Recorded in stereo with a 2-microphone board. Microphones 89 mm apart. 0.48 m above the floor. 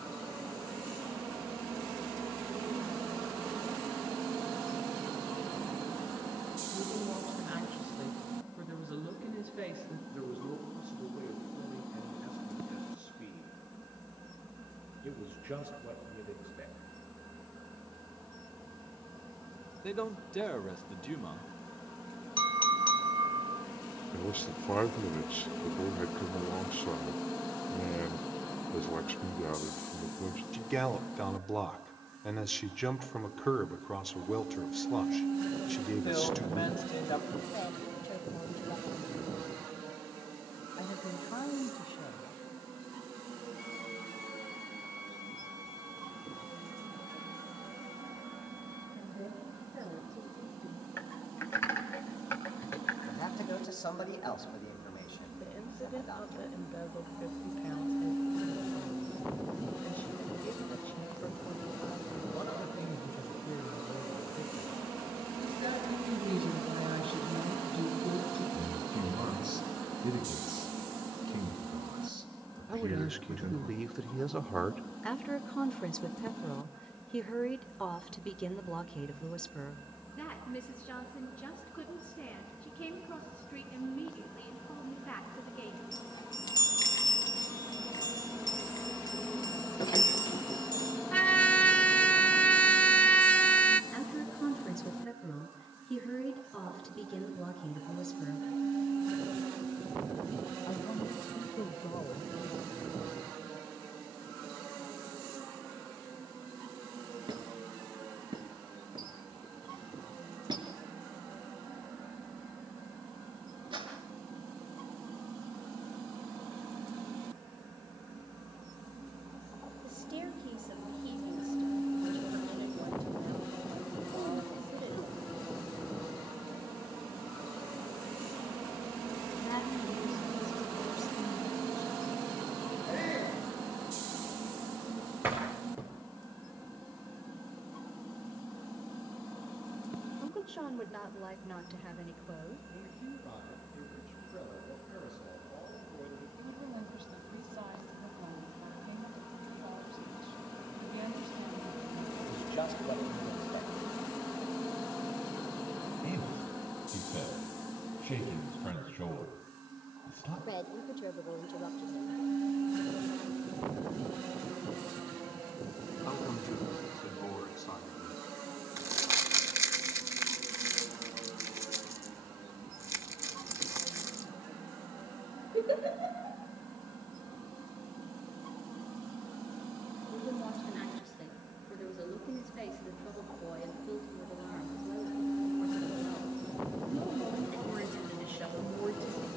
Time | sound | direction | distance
6.7 | a woman speaking | 20° right (ahead or behind) | 6.5 m
10.1 | a man speaking | 20° right (ahead or behind) | 8.5 m
15.0 | a man speaking | 20° right (ahead or behind) | 7.5 m
19.8 | a man speaking | 10° left (ahead or behind) | 0.9 m
22.4 | a clink | 65° right (ahead or behind) | 1.4 m
24.1 | a man speaking | 20° left (ahead or behind) | 0.9 m
30.5 | a man speaking | 5° left (ahead or behind) | 1.2 m
36.0 | a woman speaking | 70° left (ahead or behind) | 2.5 m
37.5 | a woman speaking | 45° left (ahead or behind) | 2.5 m
40.8 | a man speaking | 65° left (ahead or behind) | 2.5 m
43.6 | a violin | centre (ahead or behind) | 9.5 m
49.0 | a woman speaking | 45° right (ahead or behind) | 7.5 m
51.0 | typing on a keyboard | 30° left (ahead or behind) | 2.5 m
53.0 | a man speaking | 55° left (ahead or behind) | 4 m
55.4 | a woman speaking | 20° left (ahead or behind) | 1.9 m
62.3 | a man speaking | 30° left (ahead or behind) | 6.5 m
65.4 | a woman speaking | 80° right | 6 m
68.5 | a man speaking | 65° right (ahead or behind) | 4.5 m
72.7 | a man speaking | 5° right (ahead or behind) | 1.0 m
75.0 | a woman speaking | 10° left (ahead or behind) | 1.3 m
80.1 | a woman speaking | 15° left (ahead or behind) | 6.5 m
85.9 | a chime | 50° left (ahead or behind) | 3.5 m
91.1 | a trumpet | 15° left (ahead or behind) | 0.7 m
93.9 | a woman speaking | 5° left (ahead or behind) | 8 m
100.7 | a man speaking | 60° left (ahead or behind) | 1.6 m
107.3 | a squeak | 60° right (ahead or behind) | 4 m
113.7 | a clap | 75° right (ahead or behind) | 5.5 m
119.8 | a woman speaking | 70° right (ahead or behind) | 3 m
124.1 | a woman speaking | 55° left (ahead or behind) | 2.5 m
129.4 | a woman speaking | 45° left (ahead or behind) | 4 m
132.9 | a shout | 5° right (ahead or behind) | 7.5 m
135.2 | a door slam | 25° right (ahead or behind) | 6 m
140.2 | a woman speaking | 5° left (ahead or behind) | 2 m
142.7 | a man speaking | 5° right (ahead or behind) | 7.5 m
146.4 | a woman speaking | 70° right (ahead or behind) | 3.5 m
152.1 | a man speaking | 70° left (ahead or behind) | 3.5 m
156.0 | a man speaking | 20° left (ahead or behind) | 9 m
160.5 | a woman speaking | 50° left (ahead or behind) | 1.1 m
166.1 | a man speaking | 45° left (ahead or behind) | 4.5 m
168.8 | crumpling | 30° right (ahead or behind) | 1.0 m
175.5 | a giggle | 70° right (ahead or behind) | 6 m
180.1 | a woman speaking | 5° left (ahead or behind) | 8.5 m
186.9 | a woman speaking | 20° right (ahead or behind) | 7.5 m